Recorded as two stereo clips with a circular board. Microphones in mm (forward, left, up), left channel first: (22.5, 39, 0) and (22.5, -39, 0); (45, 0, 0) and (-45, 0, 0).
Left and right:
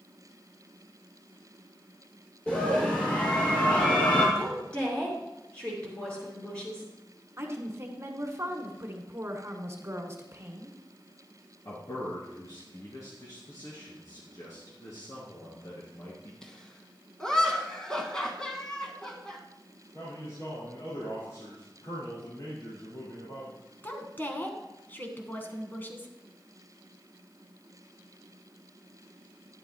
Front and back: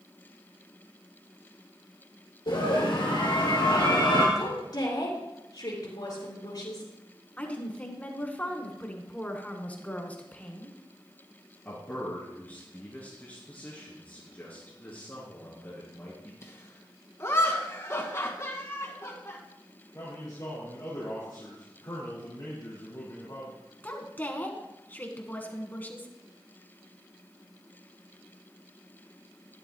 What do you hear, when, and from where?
2.5 s a scream: 20° left, 3 m
4.3 s a woman speaking: 20° left, 3 m
7.4 s a woman speaking: 65° right, 1.4 m
11.7 s a man speaking: 65° left, 2 m
16.4 s laughter: 15° left, 1.4 m
19.9 s a man speaking: 55° left, 4.5 m
23.8 s a woman speaking: 50° left, 1.3 m